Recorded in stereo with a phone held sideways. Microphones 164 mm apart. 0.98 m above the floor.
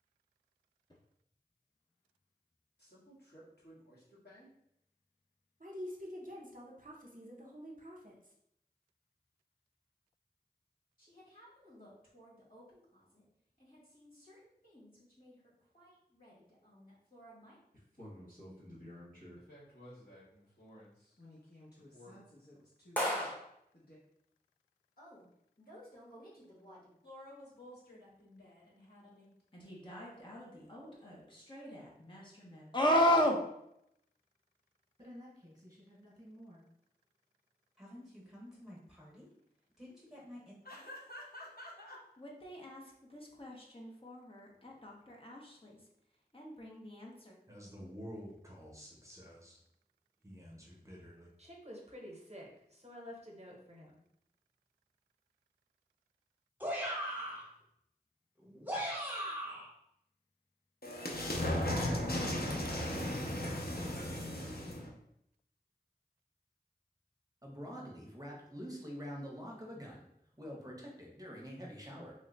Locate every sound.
0.9 s footsteps: 25° left (ahead or behind), 1.1 m
2.8 s a man speaking: 80° left, 1.3 m
5.6 s a woman speaking: 55° right (ahead or behind), 0.7 m
11.0 s a woman speaking: 60° left (ahead or behind), 1.6 m
17.7 s a man speaking: 60° left (ahead or behind), 1.5 m
19.4 s a man speaking: 75° left (ahead or behind), 1.6 m
21.2 s a woman speaking: 80° left, 0.7 m
23.0 s a clap: 10° left (ahead or behind), 0.9 m
25.0 s a woman speaking: 65° left (ahead or behind), 1.2 m
27.0 s a woman speaking: 80° left, 1.6 m
29.5 s a woman speaking: 30° left (ahead or behind), 1.1 m
32.7 s a scream: 30° left (ahead or behind), 0.5 m
35.0 s a woman speaking: 25° right (ahead or behind), 1.0 m
37.8 s a woman speaking: centre (ahead or behind), 1.1 m
40.6 s laughter: 65° left (ahead or behind), 0.7 m
42.2 s a woman speaking: 35° left (ahead or behind), 0.6 m
47.5 s a man speaking: 20° right (ahead or behind), 0.8 m
51.4 s a woman speaking: 40° right (ahead or behind), 0.7 m
56.6 s a shout: 10° right (ahead or behind), 1.0 m
60.8 s an explosion: 70° left (ahead or behind), 0.5 m
67.4 s a man speaking: 20° right (ahead or behind), 0.7 m